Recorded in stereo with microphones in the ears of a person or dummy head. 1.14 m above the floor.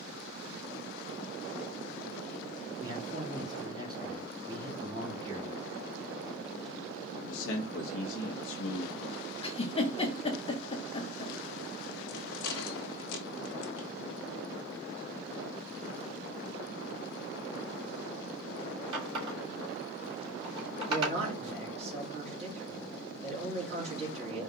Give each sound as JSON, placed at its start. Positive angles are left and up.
{"t": 2.8, "sound": "a man speaking", "side_deg": -25, "distance_m": 2.0}
{"t": 7.2, "sound": "a man speaking", "side_deg": 75, "distance_m": 0.8}
{"t": 9.4, "sound": "a giggle", "side_deg": 30, "distance_m": 0.6}
{"t": 12.1, "sound": "a rattle", "side_deg": 80, "distance_m": 1.1}
{"t": 18.9, "sound": "a running tap", "side_deg": -30, "distance_m": 3.0}
{"t": 20.9, "sound": "a man speaking", "side_deg": -40, "distance_m": 3.0}